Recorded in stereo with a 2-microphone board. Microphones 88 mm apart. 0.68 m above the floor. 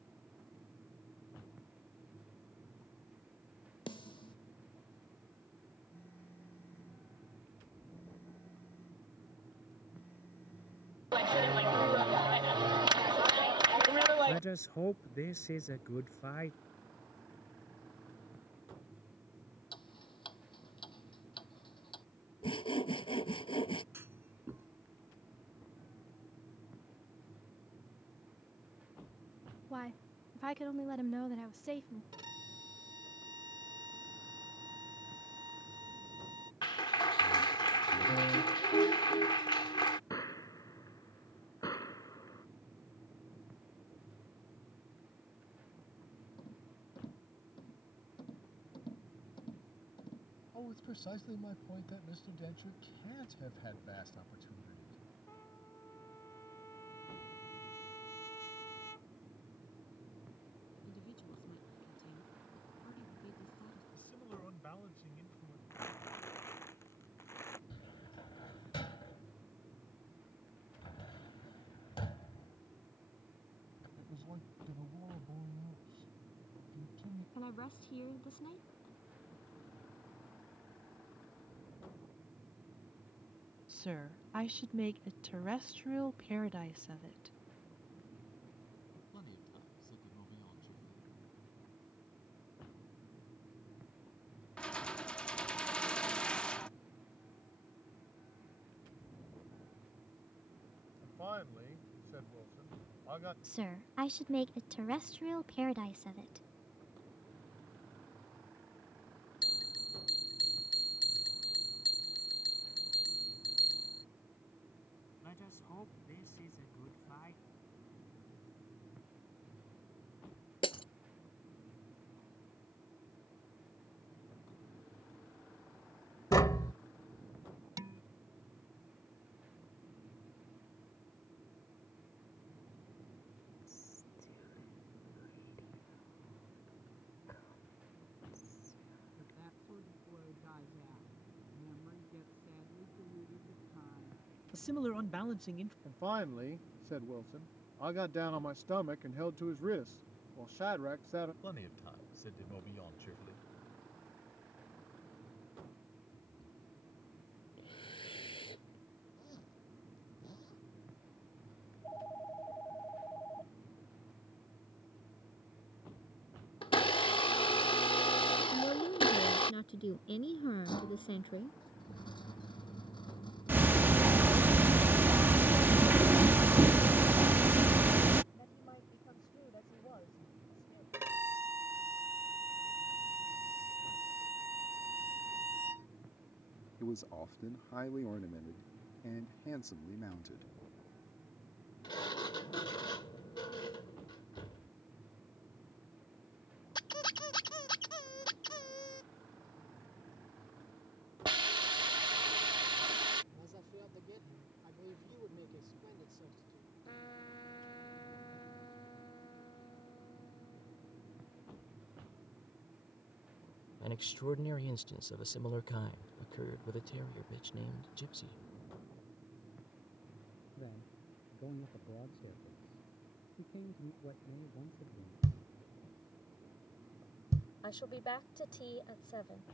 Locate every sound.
3.9 s a snare drum: 65° left (ahead or behind)
5.9 s a phone buzzing: 25° left (ahead or behind)
11.1 s a clap: 55° right (ahead or behind)
14.3 s a man speaking: 35° left (ahead or behind)
19.7 s ticking: 70° left (ahead or behind)
22.4 s sawing: 80° left
23.9 s a clunk: 30° right (ahead or behind)
29.7 s a woman speaking: centre (ahead or behind)
32.1 s a violin: 65° right (ahead or behind)
36.6 s a clap: 65° left (ahead or behind)
40.1 s a gunshot: 45° left (ahead or behind)
46.4 s a rattle: 60° left (ahead or behind)
50.5 s a man speaking: 60° left (ahead or behind)
55.3 s a trumpet: 30° left (ahead or behind)
60.9 s a woman speaking: 80° left
63.9 s a man speaking: 20° left (ahead or behind)
65.7 s crumpling: 30° left (ahead or behind)
67.7 s a cupboard door: 75° left (ahead or behind)
74.0 s a man speaking: 70° right (ahead or behind)
77.3 s a woman speaking: 85° left
83.7 s a woman speaking: 15° right (ahead or behind)
89.1 s a man speaking: 55° left (ahead or behind)
94.6 s keys jangling: 10° left (ahead or behind)
101.0 s a man speaking: 30° right (ahead or behind)
103.4 s a woman speaking: 15° right (ahead or behind)
109.4 s a bell: 70° left (ahead or behind)
115.2 s a man speaking: 25° left (ahead or behind)
120.6 s breaking glass: 85° left
126.3 s tapping: 45° left (ahead or behind)
127.8 s dishes clattering: 45° right (ahead or behind)
133.7 s whispering: 35° left (ahead or behind)
139.2 s a woman speaking: 20° right (ahead or behind)
144.5 s a man speaking: 5° left (ahead or behind)
145.8 s a man speaking: 35° right (ahead or behind)
151.4 s a man speaking: 30° left (ahead or behind)
156.1 s breathing: 80° left
159.2 s a zipper: 50° left (ahead or behind)
161.7 s a phone ringing: 25° left (ahead or behind)
166.6 s a blender: 90° left
168.5 s a woman speaking: 75° left (ahead or behind)
170.7 s a rattle: 65° left (ahead or behind)
173.5 s ticking: 20° right (ahead or behind)
178.3 s a woman speaking: 55° left (ahead or behind)
180.9 s a violin: 30° right (ahead or behind)
186.8 s a man speaking: 35° left (ahead or behind)
191.8 s a sliding door: 65° left (ahead or behind)
196.8 s a squeak: 60° left (ahead or behind)
201.2 s a hiss: 65° right (ahead or behind)
203.3 s a man speaking: 55° right (ahead or behind)
206.8 s a trumpet: 65° left (ahead or behind)
213.8 s a man speaking: 75° left (ahead or behind)
220.6 s a man speaking: 85° left
225.2 s a thud: 40° right (ahead or behind)
227.6 s a woman speaking: 65° left (ahead or behind)